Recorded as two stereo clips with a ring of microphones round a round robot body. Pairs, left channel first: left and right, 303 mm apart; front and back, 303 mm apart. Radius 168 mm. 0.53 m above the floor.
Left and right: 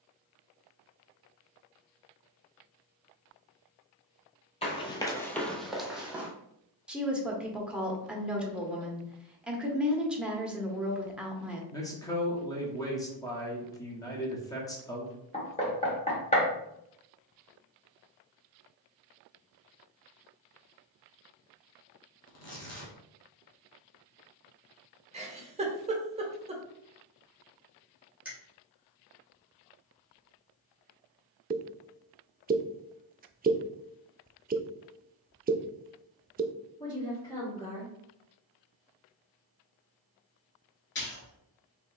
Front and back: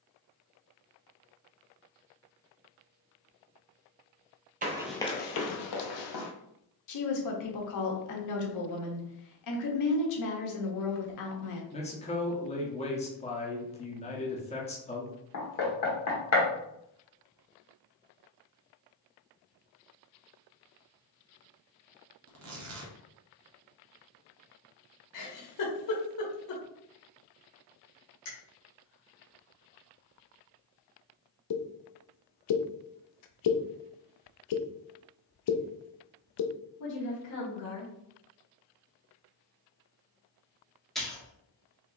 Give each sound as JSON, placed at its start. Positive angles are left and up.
{"t": 4.6, "sound": "running footsteps", "azimuth_deg": 145, "distance_m": 0.5}
{"t": 6.9, "sound": "a woman speaking", "azimuth_deg": -5, "distance_m": 1.2}
{"t": 11.7, "sound": "a man speaking", "azimuth_deg": 30, "distance_m": 1.1}
{"t": 15.3, "sound": "knocking", "azimuth_deg": 20, "distance_m": 1.4}
{"t": 22.3, "sound": "tearing paper", "azimuth_deg": 135, "distance_m": 1.2}
{"t": 25.1, "sound": "a giggle", "azimuth_deg": -20, "distance_m": 1.2}
{"t": 28.2, "sound": "a finger snap", "azimuth_deg": -5, "distance_m": 2.0}
{"t": 31.5, "sound": "a pop", "azimuth_deg": -25, "distance_m": 0.5}
{"t": 36.8, "sound": "a woman speaking", "azimuth_deg": 15, "distance_m": 1.5}
{"t": 41.0, "sound": "a splash", "azimuth_deg": 90, "distance_m": 1.3}